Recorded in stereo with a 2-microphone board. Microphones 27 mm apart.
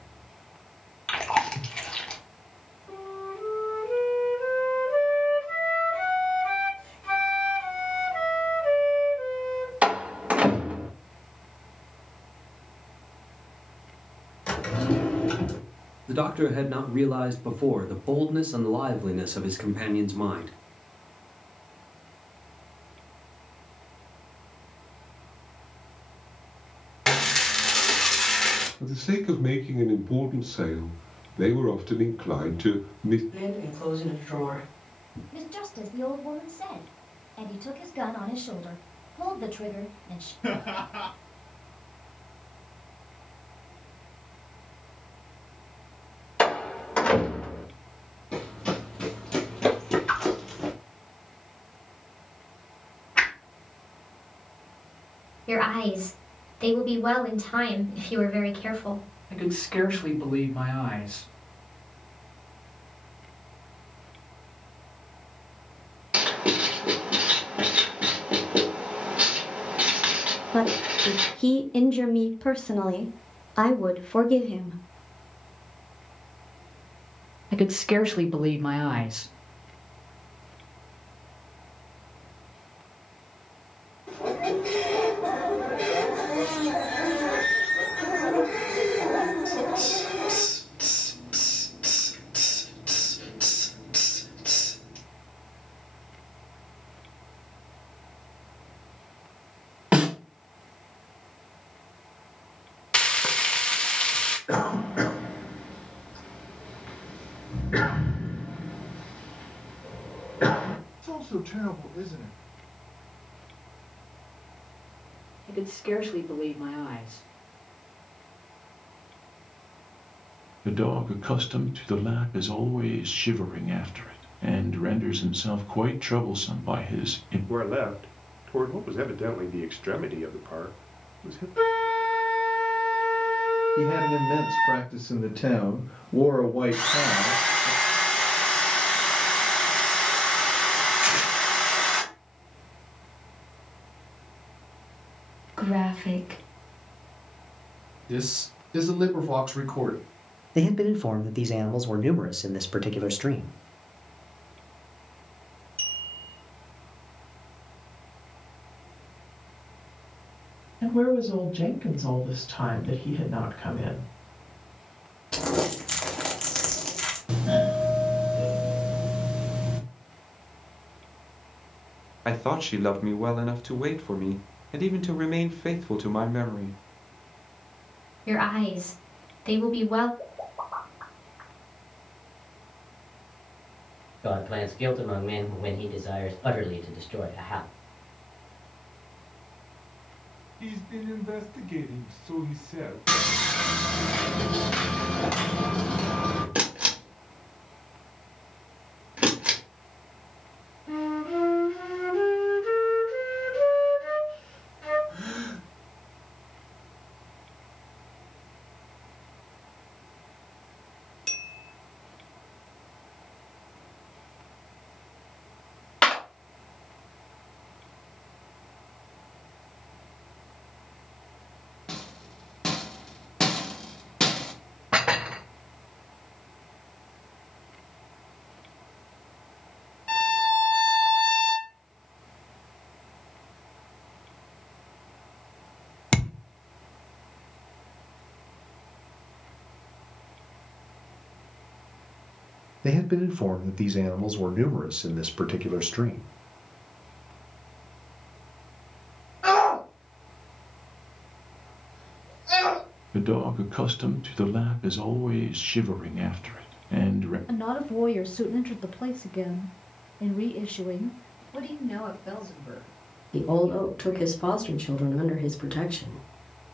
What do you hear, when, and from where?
1.1 s chewing: 40° left (ahead or behind), 0.7 m
2.9 s a flute: 60° left (ahead or behind), 2.5 m
9.8 s a door slam: 70° right (ahead or behind), 0.8 m
14.5 s a drawer: 55° left (ahead or behind), 1.2 m
16.1 s a man speaking: 80° right, 0.9 m
27.1 s dishes clattering: 15° left (ahead or behind), 0.7 m
28.8 s a man speaking: 20° right (ahead or behind), 1.3 m
33.3 s a drawer: 80° left, 2.5 m
35.3 s a woman speaking: 70° left (ahead or behind), 1.6 m
40.4 s laughter: 75° left (ahead or behind), 2.5 m
46.4 s a door slam: 55° left (ahead or behind), 0.9 m
48.3 s running footsteps: 50° left (ahead or behind), 1.7 m; by 50.7 s centre (ahead or behind), 1.1 m
50.1 s a whoosh: 45° left (ahead or behind), 0.8 m
55.5 s a woman speaking: 65° left (ahead or behind), 2 m
59.3 s a man speaking: 55° left (ahead or behind), 1.9 m
66.1 s writing: 80° right, 1.1 m
70.5 s a woman speaking: 40° left (ahead or behind), 0.6 m
77.5 s a man speaking: 20° right (ahead or behind), 0.5 m
84.1 s a squeak: 70° left (ahead or behind), 1.8 m
89.5 s a hiss: 80° left, 2 m
99.9 s a snare drum: 75° right (ahead or behind), 1.3 m
102.9 s frying: 45° left (ahead or behind), 0.5 m
104.5 s a cough: 75° left (ahead or behind), 1.6 m
111.0 s a man speaking: 55° left (ahead or behind), 2 m
115.5 s a man speaking: 80° left, 2.0 m
120.7 s a man speaking: 35° right (ahead or behind), 0.8 m
127.5 s a man speaking: 65° right (ahead or behind), 0.7 m
131.6 s a flute: 50° left (ahead or behind), 1.4 m
133.8 s a man speaking: 80° left, 0.6 m
136.7 s a drill: 60° left (ahead or behind), 2.5 m
141.0 s tearing paper: 75° right (ahead or behind), 1.0 m
145.6 s a woman speaking: 45° right (ahead or behind), 1.6 m
148.1 s a man speaking: 45° right (ahead or behind), 1.3 m
150.6 s a man speaking: 15° right (ahead or behind), 0.6 m
155.8 s a clink: 60° left (ahead or behind), 2.5 m
160.8 s a woman speaking: 80° left, 2.5 m
165.3 s crumpling: 30° left (ahead or behind), 0.9 m
167.3 s a doorbell: 40° right (ahead or behind), 0.5 m
172.2 s a man speaking: centre (ahead or behind), 0.6 m
178.3 s a woman speaking: 60° left (ahead or behind), 2.5 m
180.2 s a pop: 50° left (ahead or behind), 1.6 m
184.2 s a man speaking: 60° left (ahead or behind), 2.5 m
190.6 s a man speaking: 40° right (ahead or behind), 1.3 m
193.1 s sawing: 50° left (ahead or behind), 1.1 m
196.6 s a camera shutter: 75° right (ahead or behind), 1.2 m
200.9 s a flute: 35° left (ahead or behind), 1.4 m
205.1 s a gasp: 20° left (ahead or behind), 1.2 m
211.3 s a bell: 25° left (ahead or behind), 0.7 m
216.0 s a clap: 50° left (ahead or behind), 1.2 m
221.9 s a rattle: 25° left (ahead or behind), 0.7 m
224.9 s dishes clattering: 45° right (ahead or behind), 0.6 m
230.1 s a violin: 85° left, 1.4 m
236.1 s a thud: 35° left (ahead or behind), 0.5 m
242.8 s a man speaking: 40° right (ahead or behind), 0.6 m
249.4 s a shout: 65° left (ahead or behind), 2.5 m
253.1 s a man speaking: 45° right (ahead or behind), 0.6 m
257.5 s a woman speaking: 60° left (ahead or behind), 0.6 m
261.5 s a woman speaking: 50° left (ahead or behind), 1.9 m
263.3 s a woman speaking: 50° left (ahead or behind), 0.9 m